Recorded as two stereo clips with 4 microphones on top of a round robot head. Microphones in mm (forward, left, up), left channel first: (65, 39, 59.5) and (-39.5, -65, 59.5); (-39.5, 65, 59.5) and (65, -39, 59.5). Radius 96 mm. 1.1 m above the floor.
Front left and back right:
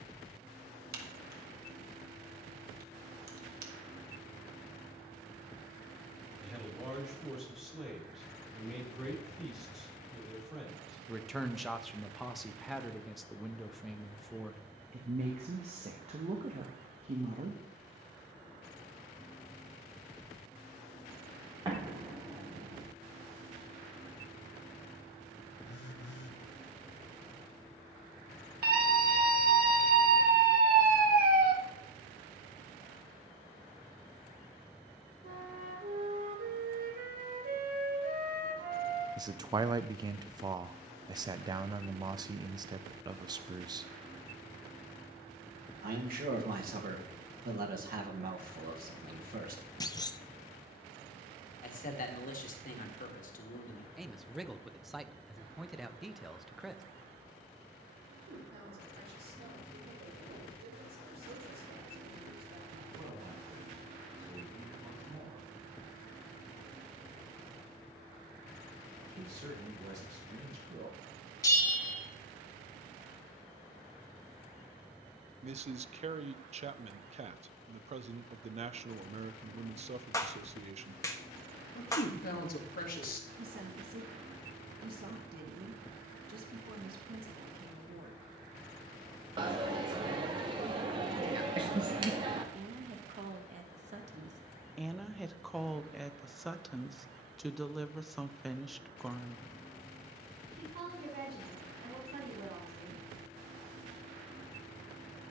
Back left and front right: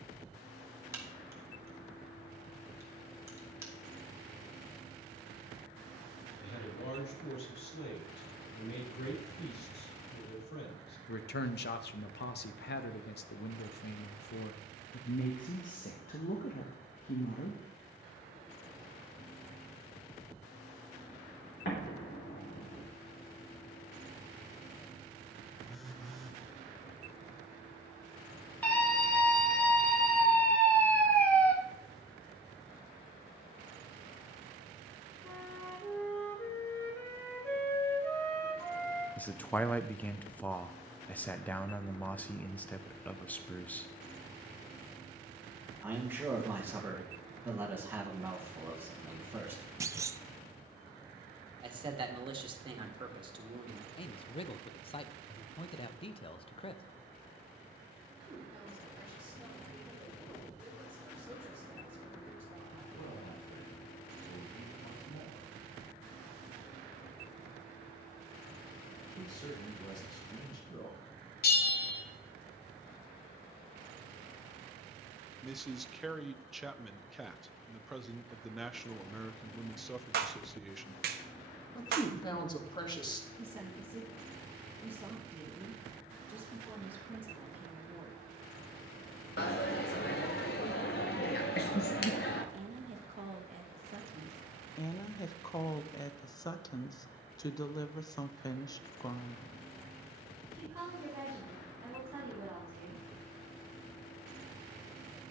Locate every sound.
0.9 s a crack: 120° right, 1.8 m
6.4 s a man speaking: 135° left, 3.5 m
11.1 s a man speaking: 135° left, 0.8 m
14.9 s a woman speaking: 175° left, 1.0 m
21.6 s an explosion: 165° left, 3 m
25.6 s a phone buzzing: 45° left, 0.6 m
28.6 s a scream: 145° right, 2.5 m
35.2 s a flute: 150° right, 2.0 m
39.2 s a man speaking: 155° right, 0.5 m
45.8 s a man speaking: 120° right, 1.9 m
49.8 s a clunk: 10° left, 0.6 m
51.6 s a man speaking: 15° left, 1.7 m
54.0 s a man speaking: 140° left, 0.7 m
58.1 s a woman speaking: 125° right, 3.5 m
63.0 s a man speaking: 165° left, 2 m
69.1 s a man speaking: 160° right, 6.5 m
71.4 s a bell: 115° left, 1.2 m
75.4 s a man speaking: 135° right, 0.6 m
80.1 s a clap: 25° right, 1.0 m
81.8 s a woman speaking: 75° left, 1.7 m
83.4 s a woman speaking: 120° right, 2 m
89.4 s a dropped coin: 160° left, 0.8 m
92.5 s a woman speaking: 95° right, 1.3 m
94.8 s a woman speaking: 135° left, 0.7 m
100.5 s a woman speaking: 120° right, 3 m